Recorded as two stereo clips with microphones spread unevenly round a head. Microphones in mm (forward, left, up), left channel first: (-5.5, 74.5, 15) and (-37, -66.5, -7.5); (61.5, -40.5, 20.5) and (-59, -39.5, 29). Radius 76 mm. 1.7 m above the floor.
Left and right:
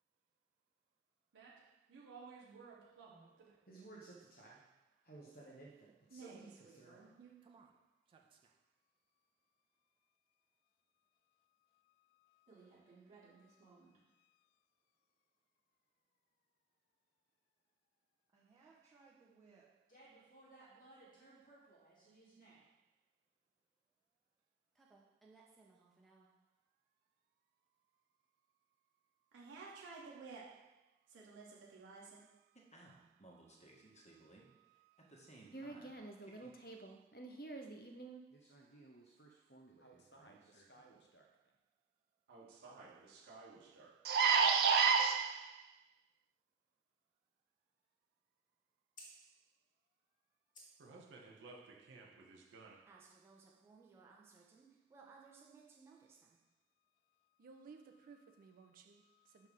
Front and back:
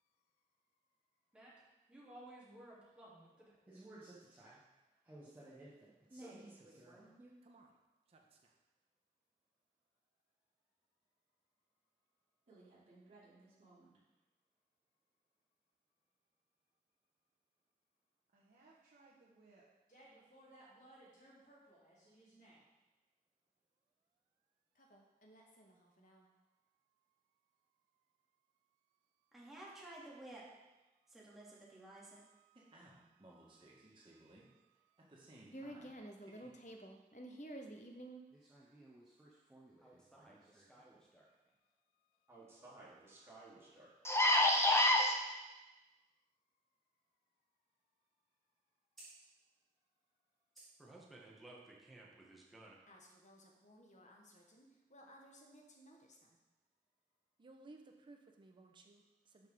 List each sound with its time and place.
1.3 s a woman speaking: 100° right, 3.5 m
3.7 s a man speaking: 100° left, 1.3 m
6.1 s a woman speaking: 110° right, 2.5 m
7.4 s a man speaking: 160° right, 1.0 m
12.5 s a woman speaking: 145° right, 5 m
18.3 s a woman speaking: 170° right, 1.6 m
19.9 s a woman speaking: 40° left, 3.5 m
24.8 s a woman speaking: 5° right, 1.4 m
29.3 s a woman speaking: 95° right, 2.5 m
32.5 s a man speaking: 120° left, 1.6 m
35.5 s a woman speaking: 40° left, 0.8 m
38.3 s a man speaking: 95° left, 1.0 m
39.8 s a man speaking: 85° left, 1.3 m
42.3 s a man speaking: 110° right, 3.5 m
44.0 s a scream: 70° right, 1.4 m
49.0 s scissors: 90° left, 2.0 m
50.8 s a man speaking: 90° right, 2 m
52.9 s a woman speaking: 25° right, 1.4 m
57.4 s a woman speaking: 130° right, 1.1 m